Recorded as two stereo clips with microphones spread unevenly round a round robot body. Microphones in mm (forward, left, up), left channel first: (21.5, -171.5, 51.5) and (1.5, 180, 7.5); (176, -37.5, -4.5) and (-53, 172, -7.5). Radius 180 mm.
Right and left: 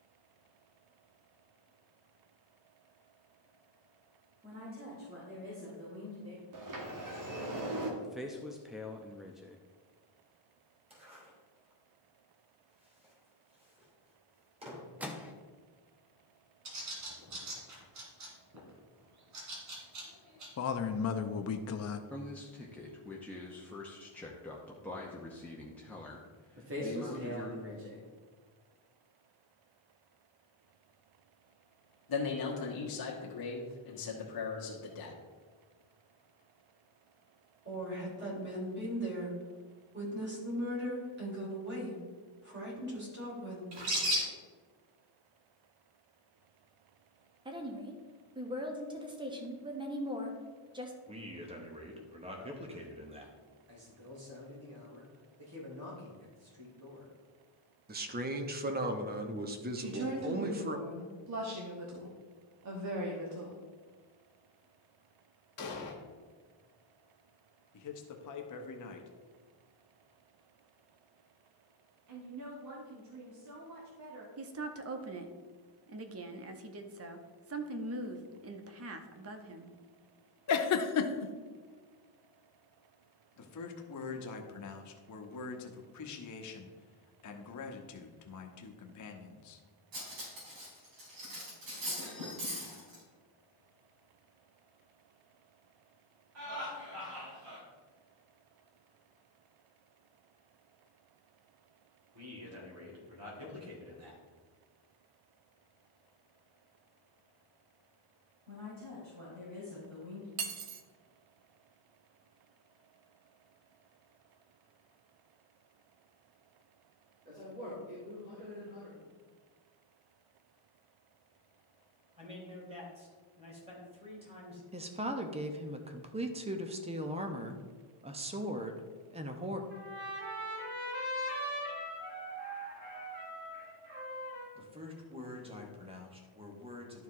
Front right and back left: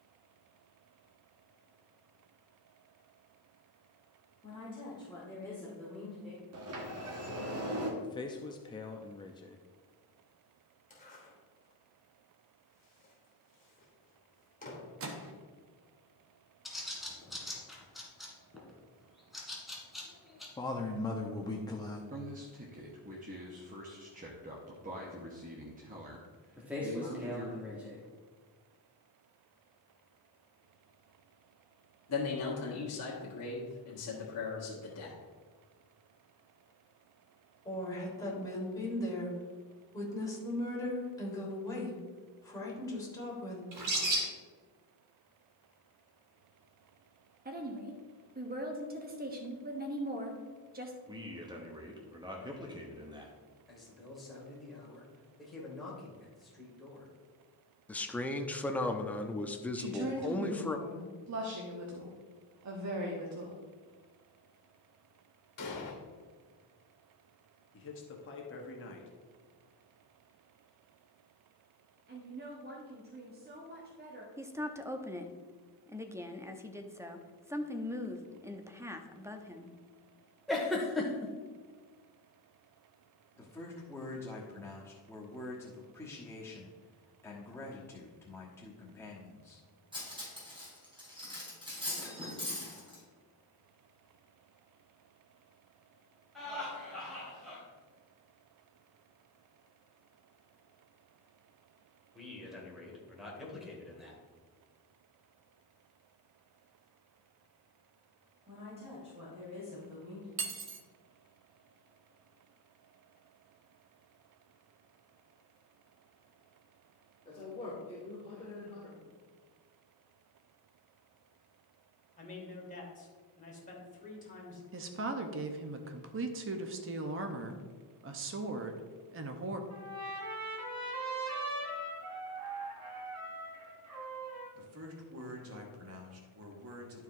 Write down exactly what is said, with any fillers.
When I touch what there is of the wounded, her face was pale and rigid. Father and mother will be glad. From this ticket, which is first checked up by the receiving teller, her face was pale and rigid. Then they knelt on each side of the grave and said the prayers of the dead. Or had that man been there, witnessed the murder, and gone away, frightened to stop when... At any rate, we whirled into the station with many more, just... We, at any rate, were not implicated in that. As the bell sounded the hour, there came a knocking at the street door. The strange phenomenon was visible only for... Blushing a little, a very little. He hits the pipe every night. And no one can dream so much better. He stopped to open it, and again, as he did so, something moved in the path above him. The first words I pronounced were words of appreciation and gratitude to my two companions. We, at any rate, were not implicated in that. When I touch what there is of the wounded, as I worked, it grew hotter and hotter. I made no debts, and I spent three times... His father gave him a complete suit of steel armor, a sword, and a horse. The first words I pronounced were words of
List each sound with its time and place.
4.4 s a woman speaking: 30° left, 2.5 m; by 6.4 s 50° left, 2.5 m
6.5 s a sliding door: 105° left, 1.4 m
8.0 s a man speaking: 20° left, 0.6 m
10.9 s a zipper: 25° left, 3 m
15.0 s a microwave: 170° left, 0.6 m
16.6 s a bird: 50° left, 2 m
20.6 s a man speaking: 115° right, 0.5 m
22.1 s a man speaking: straight behind, 0.8 m
26.6 s a man speaking: 55° left, 1.6 m
32.1 s a man speaking: 80° right, 1.4 m
37.6 s a woman speaking: 35° left, 3.5 m
43.7 s a bird: 115° left, 2.5 m
47.5 s a woman speaking: 140° left, 1.0 m
51.1 s a man speaking: 85° left, 0.9 m
53.7 s a man speaking: 50° left, 2.5 m
57.9 s a man speaking: 40° left, 0.8 m
59.8 s a woman speaking: 120° left, 1.1 m
65.6 s an explosion: 70° right, 2 m
67.7 s a man speaking: 80° right, 1.1 m
72.1 s a woman speaking: 85° left, 1.4 m
74.4 s a woman speaking: 60° left, 0.9 m
80.5 s a giggle: 130° right, 0.6 m
83.4 s a man speaking: 125° right, 1.1 m
89.9 s cutlery clinking: 65° left, 4 m
96.3 s laughter: 45° left, 4 m
102.1 s a man speaking: 50° left, 3 m
108.5 s a woman speaking: 65° left, 4 m
110.4 s cutlery clinking: 85° left, 0.8 m
117.2 s a man speaking: 30° left, 2.5 m
122.2 s a man speaking: 20° left, 3 m
124.7 s a woman speaking: 145° left, 0.7 m
129.7 s a trumpet: 100° left, 3.5 m
134.6 s a man speaking: 155° left, 1.3 m